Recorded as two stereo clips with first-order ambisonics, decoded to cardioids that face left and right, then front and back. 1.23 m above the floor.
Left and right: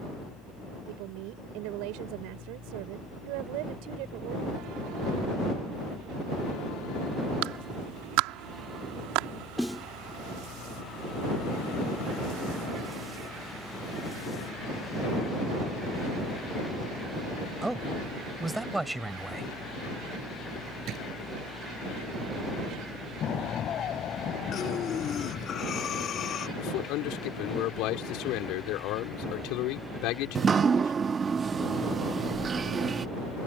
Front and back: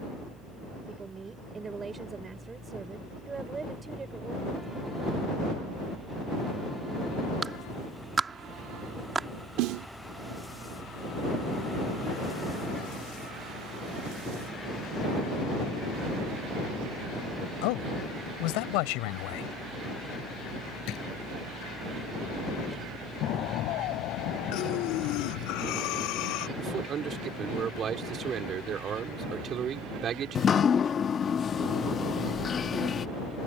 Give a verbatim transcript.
People meet in the relations of master and servant who have lived in two different worlds. Oh, was that why she ran away? Foot under Skippon were obliged to surrender their arms, artillery, baggage.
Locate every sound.
0.9 s a woman speaking: 105° right
7.4 s a clap: 105° right
9.6 s a snare drum: straight behind
17.6 s a man speaking: 5° right
20.9 s a drawer: 40° right
23.2 s an explosion: 35° left
24.5 s breathing: 30° left
26.6 s a man speaking: 120° left
30.4 s dripping: 40° right